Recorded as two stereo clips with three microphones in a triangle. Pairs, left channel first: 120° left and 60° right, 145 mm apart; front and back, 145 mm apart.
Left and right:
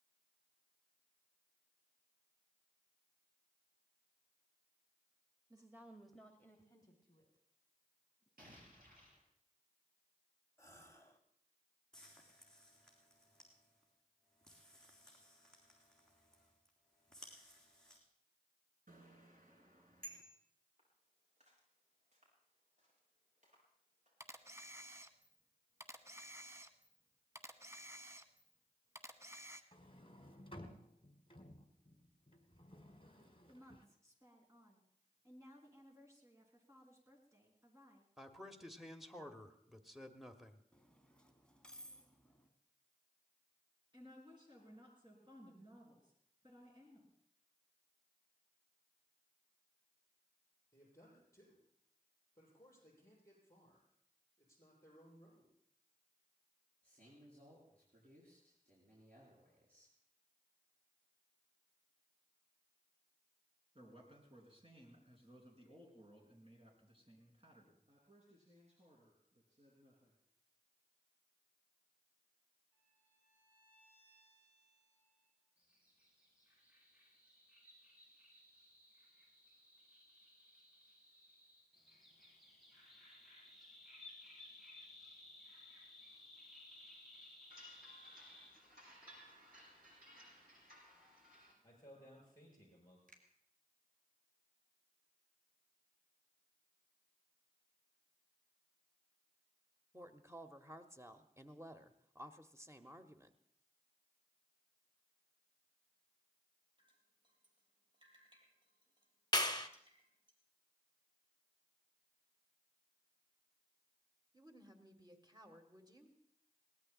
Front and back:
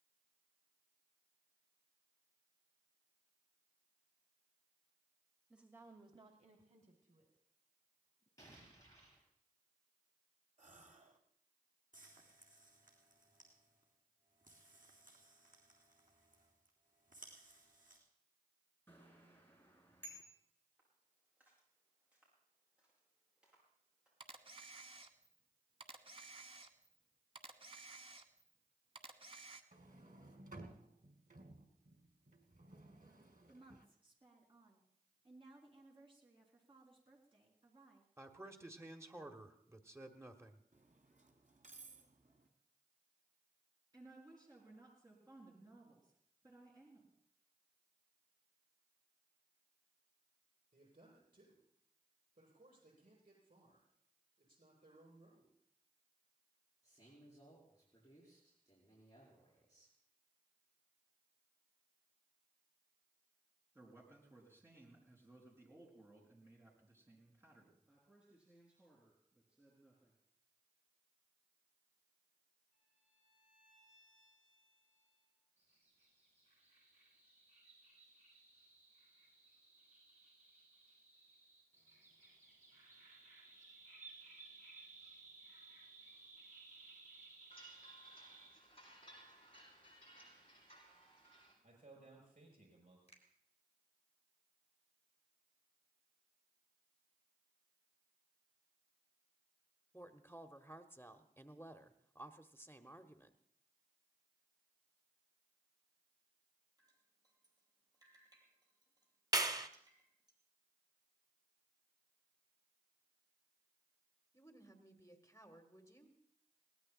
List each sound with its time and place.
5.5 s a woman speaking: 95° right, 1.1 m; by 8.3 s 165° left, 3 m
8.4 s an explosion: 65° right, 6 m
10.6 s a gasp: 170° right, 1.4 m
11.9 s frying: 155° right, 3.5 m
18.9 s a bicycle bell: 75° right, 3 m
20.8 s footsteps: 100° right, 7.5 m; by 24.1 s 95° right, 9 m
24.2 s a camera shutter: 130° right, 1.0 m
29.7 s a sliding door: 170° left, 1.7 m
33.5 s a woman speaking: 130° right, 3.5 m
38.2 s a man speaking: 145° right, 1.2 m
40.7 s cutlery clinking: 155° right, 1.6 m
43.9 s a woman speaking: 115° right, 4.5 m
50.7 s a man speaking: 170° right, 8.5 m
56.8 s a man speaking: 65° right, 6 m
63.8 s a man speaking: 105° right, 4.5 m
67.9 s a man speaking: 95° right, 3.5 m
72.7 s a violin: 165° right, 7.5 m
75.6 s a bird: 140° right, 9.5 m
81.7 s a bird: 150° right, 7 m
87.5 s a chime: 50° right, 9.5 m
91.6 s a man speaking: 175° right, 7 m
93.1 s a finger snap: 45° right, 2.5 m
99.9 s a woman speaking: 40° right, 0.8 m
106.8 s dripping: 115° right, 3 m
109.3 s a clap: 150° left, 0.7 m
114.3 s a woman speaking: 45° right, 1.5 m